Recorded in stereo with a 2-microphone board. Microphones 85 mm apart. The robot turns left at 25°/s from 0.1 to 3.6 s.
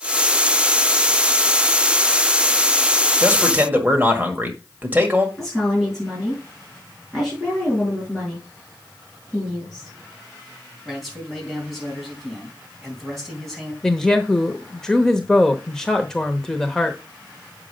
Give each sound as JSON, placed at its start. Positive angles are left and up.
{"t": 3.2, "sound": "a man speaking", "side_deg": -25, "distance_m": 1.8}
{"t": 5.4, "sound": "a woman speaking", "side_deg": 0, "distance_m": 5.0}
{"t": 10.8, "sound": "a man speaking", "side_deg": 0, "distance_m": 3.5}
{"t": 13.8, "sound": "a woman speaking", "side_deg": 5, "distance_m": 0.8}